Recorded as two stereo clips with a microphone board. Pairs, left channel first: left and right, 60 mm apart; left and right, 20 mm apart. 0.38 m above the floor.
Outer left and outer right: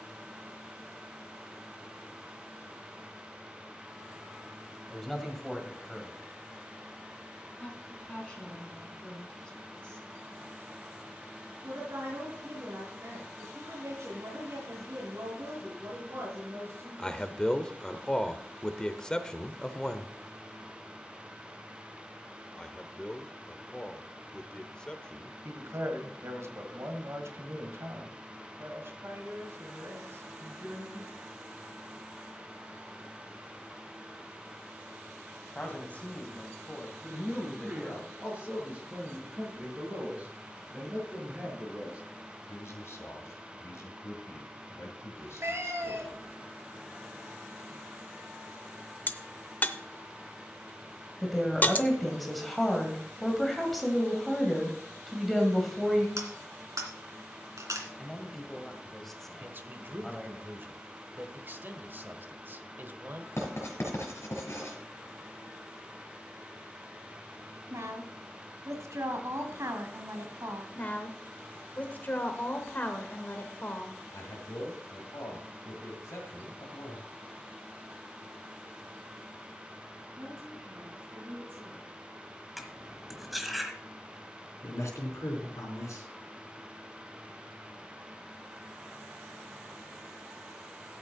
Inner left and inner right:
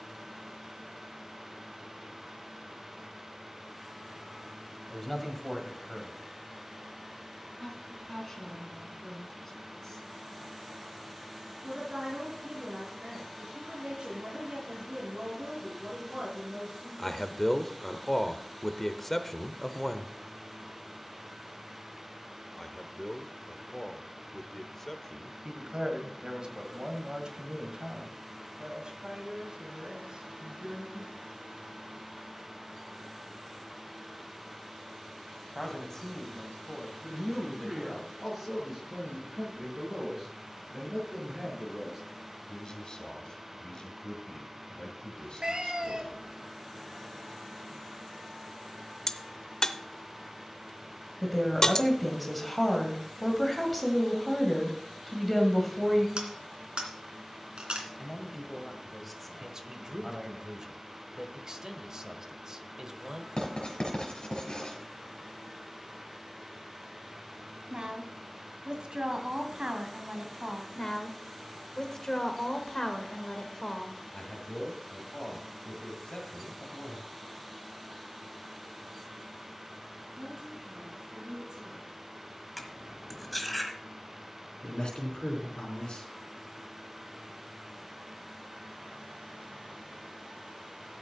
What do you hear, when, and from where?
4.9 s a man speaking: 5° left (ahead or behind), 2.5 m
7.6 s a woman speaking: 20° left (ahead or behind), 3.5 m
11.6 s a woman speaking: 55° right (ahead or behind), 4.5 m
17.0 s a man speaking: 15° left (ahead or behind), 0.8 m
22.5 s a man speaking: 15° left (ahead or behind), 0.8 m
25.4 s a man speaking: 60° right (ahead or behind), 1.7 m
28.6 s a woman speaking: 50° right (ahead or behind), 2.5 m
35.5 s a man speaking: 25° left (ahead or behind), 2.5 m
37.0 s a man speaking: 30° right (ahead or behind), 5 m
42.5 s a man speaking: 55° left (ahead or behind), 2.5 m
45.1 s a cat meowing: 55° right (ahead or behind), 3 m
49.1 s a crack: 30° left (ahead or behind), 0.7 m
51.2 s a woman speaking: centre (ahead or behind), 1.9 m
56.2 s cutlery clinking: 80° right, 2.5 m
58.0 s a man speaking: 5° left (ahead or behind), 2 m
59.4 s a man speaking: 40° right (ahead or behind), 1.3 m
63.4 s writing: 55° left (ahead or behind), 5 m
67.7 s a woman speaking: 65° right (ahead or behind), 2 m
70.8 s a woman speaking: 35° left (ahead or behind), 1.6 m
74.1 s a man speaking: 65° left (ahead or behind), 2 m
80.2 s a woman speaking: 45° right (ahead or behind), 6.5 m
82.6 s cutlery clinking: centre (ahead or behind), 1.3 m
84.6 s a man speaking: 65° left (ahead or behind), 4 m